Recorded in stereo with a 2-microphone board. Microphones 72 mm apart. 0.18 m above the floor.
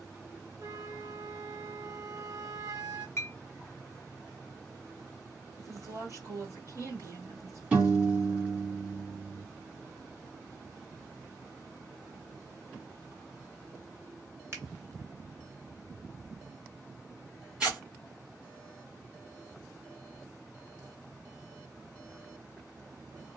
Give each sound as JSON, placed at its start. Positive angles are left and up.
{"t": 0.6, "sound": "a flute", "side_deg": -55, "distance_m": 1.2}
{"t": 3.2, "sound": "a clink", "side_deg": 40, "distance_m": 0.7}
{"t": 5.6, "sound": "a woman speaking", "side_deg": -45, "distance_m": 2.0}
{"t": 7.7, "sound": "a piano", "side_deg": -20, "distance_m": 1.6}
{"t": 14.5, "sound": "a finger snap", "side_deg": -40, "distance_m": 1.9}
{"t": 17.6, "sound": "tearing paper", "side_deg": -20, "distance_m": 1.6}